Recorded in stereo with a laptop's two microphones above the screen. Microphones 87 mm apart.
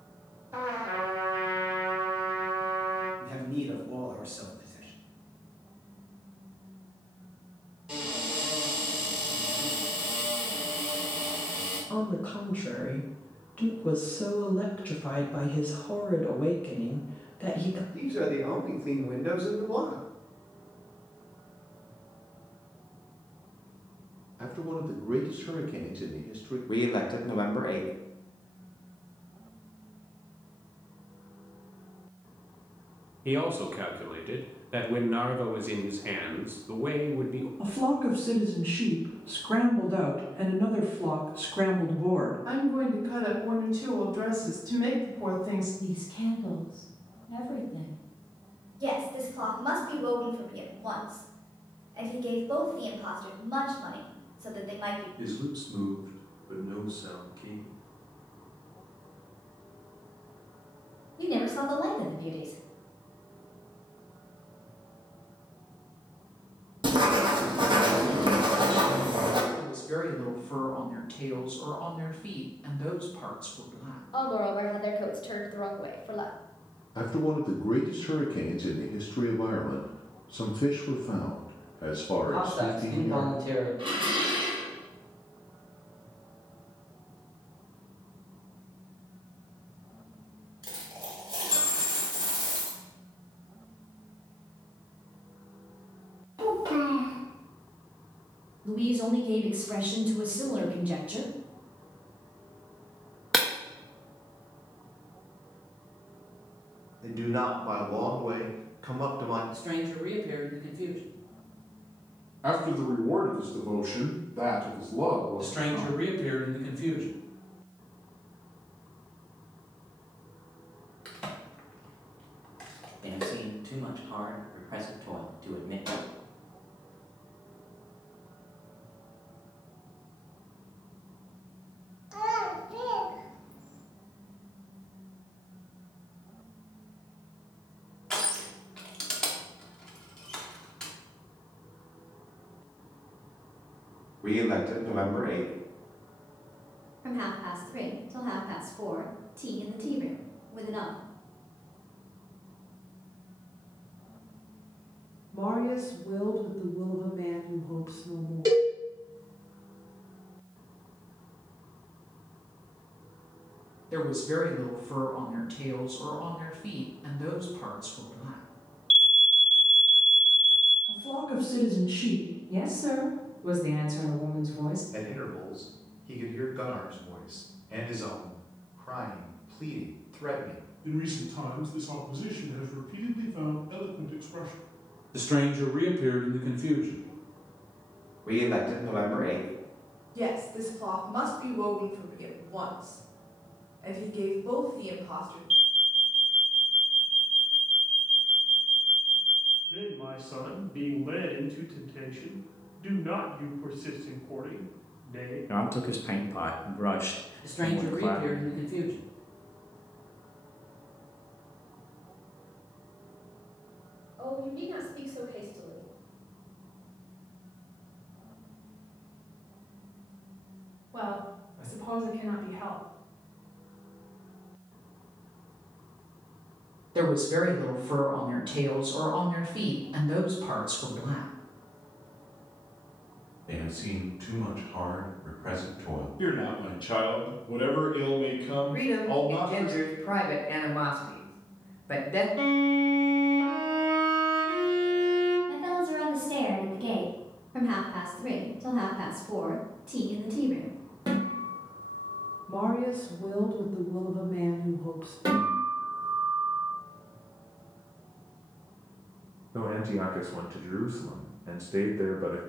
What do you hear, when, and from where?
0.5 s a trumpet: 30° right (ahead or behind), 1.0 m
3.2 s a man speaking: 25° right (ahead or behind), 0.9 m
7.9 s a cupboard door: 10° right (ahead or behind), 1.7 m
11.9 s a woman speaking: 15° left (ahead or behind), 0.8 m
17.9 s a man speaking: 20° right (ahead or behind), 0.9 m
24.4 s a man speaking: 15° right (ahead or behind), 1.0 m
26.7 s a man speaking: 60° left (ahead or behind), 0.5 m
33.2 s a man speaking: 25° right (ahead or behind), 0.5 m
37.6 s a woman speaking: 25° right (ahead or behind), 1.6 m
42.5 s a woman speaking: 40° right (ahead or behind), 1.5 m
45.8 s a woman speaking: 65° left (ahead or behind), 1.2 m
48.8 s a woman speaking: 50° right (ahead or behind), 1.6 m
55.2 s a man speaking: 50° right (ahead or behind), 1.2 m
61.2 s a woman speaking: 45° left (ahead or behind), 0.9 m
66.8 s writing: 65° right (ahead or behind), 0.6 m
69.5 s a woman speaking: 10° left (ahead or behind), 1.4 m
74.1 s a woman speaking: 65° left (ahead or behind), 0.5 m
77.0 s a man speaking: 60° left (ahead or behind), 0.6 m
82.3 s a man speaking: 55° right (ahead or behind), 1.6 m
83.8 s dishes clattering: 75° right (ahead or behind), 0.8 m
90.6 s a dropped coin: 50° right (ahead or behind), 1.2 m
96.4 s a child speaking: 45° right (ahead or behind), 1.1 m
98.7 s a woman speaking: 15° right (ahead or behind), 0.6 m
103.3 s breaking glass: centre (ahead or behind), 0.7 m
107.0 s a man speaking: 40° right (ahead or behind), 0.8 m
109.5 s a man speaking: 45° right (ahead or behind), 1.1 m
112.4 s a man speaking: 25° right (ahead or behind), 1.3 m
115.4 s a man speaking: centre (ahead or behind), 1.7 m
121.0 s a crack: 10° left (ahead or behind), 1.3 m
123.0 s a man speaking: 45° right (ahead or behind), 1.2 m
125.8 s a microwave: 60° right (ahead or behind), 1.8 m
132.1 s a child speaking: 10° right (ahead or behind), 0.9 m
138.1 s crushing: 10° left (ahead or behind), 0.6 m
144.2 s a man speaking: 15° right (ahead or behind), 1.4 m
147.0 s a woman speaking: 30° right (ahead or behind), 0.8 m
155.3 s a woman speaking: 35° left (ahead or behind), 0.7 m
158.4 s a cowbell: 50° right (ahead or behind), 1.1 m
163.9 s a woman speaking: 5° left (ahead or behind), 0.9 m
168.9 s an alarm: 5° left (ahead or behind), 0.6 m
170.9 s a woman speaking: 50° left (ahead or behind), 0.8 m
172.5 s a woman speaking: 50° right (ahead or behind), 1.4 m
174.9 s a man speaking: 15° right (ahead or behind), 0.7 m
180.8 s a man speaking: 65° right (ahead or behind), 0.9 m
185.1 s a man speaking: 30° right (ahead or behind), 1.2 m
188.3 s a man speaking: 15° right (ahead or behind), 1.7 m
190.2 s a woman speaking: 35° right (ahead or behind), 1.0 m
195.5 s an alarm: 5° right (ahead or behind), 1.2 m
199.7 s a man speaking: 10° right (ahead or behind), 1.4 m
205.5 s a man speaking: 30° left (ahead or behind), 0.5 m
207.4 s a man speaking: 35° left (ahead or behind), 0.6 m
214.2 s a woman speaking: 55° right (ahead or behind), 1.5 m
220.9 s a woman speaking: 45° right (ahead or behind), 1.6 m
226.9 s a woman speaking: 70° right (ahead or behind), 0.9 m
233.5 s a man speaking: 40° right (ahead or behind), 1.5 m
236.2 s a man speaking: 65° left (ahead or behind), 1.1 m
238.7 s a man speaking: 25° left (ahead or behind), 1.0 m
242.4 s a violin: 65° right (ahead or behind), 0.8 m
245.5 s a woman speaking: 70° right (ahead or behind), 1.0 m
247.5 s a woman speaking: centre (ahead or behind), 1.3 m
251.1 s a guitar: 50° right (ahead or behind), 1.0 m
252.5 s a woman speaking: 20° left (ahead or behind), 0.7 m
255.2 s a guitar: 50° right (ahead or behind), 1.5 m
259.5 s a man speaking: 35° right (ahead or behind), 0.5 m